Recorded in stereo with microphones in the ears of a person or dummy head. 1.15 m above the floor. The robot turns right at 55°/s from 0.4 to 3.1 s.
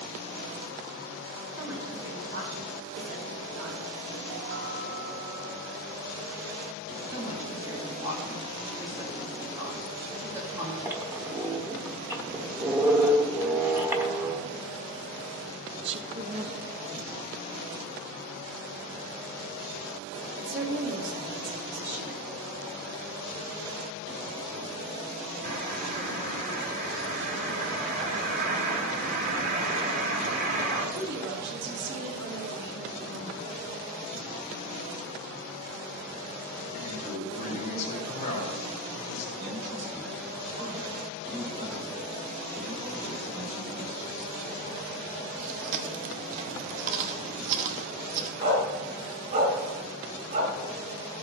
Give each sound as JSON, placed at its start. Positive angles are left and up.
{"t": 1.6, "sound": "a woman speaking", "side_deg": 0, "distance_m": 4.0}
{"t": 4.3, "sound": "a chime", "side_deg": -70, "distance_m": 2.5}
{"t": 7.1, "sound": "a woman speaking", "side_deg": -15, "distance_m": 2.5}
{"t": 10.8, "sound": "a squeak", "side_deg": -15, "distance_m": 1.1}
{"t": 15.7, "sound": "a woman speaking", "side_deg": -35, "distance_m": 1.1}
{"t": 20.4, "sound": "a woman speaking", "side_deg": -60, "distance_m": 2.5}
{"t": 25.4, "sound": "a bird", "side_deg": -50, "distance_m": 1.9}
{"t": 30.9, "sound": "a woman speaking", "side_deg": -60, "distance_m": 2.0}
{"t": 36.7, "sound": "a man speaking", "side_deg": 40, "distance_m": 4.5}
{"t": 39.4, "sound": "a man speaking", "side_deg": -55, "distance_m": 4.5}
{"t": 45.4, "sound": "chewing", "side_deg": -45, "distance_m": 1.1}
{"t": 48.4, "sound": "a dog barking", "side_deg": -50, "distance_m": 4.0}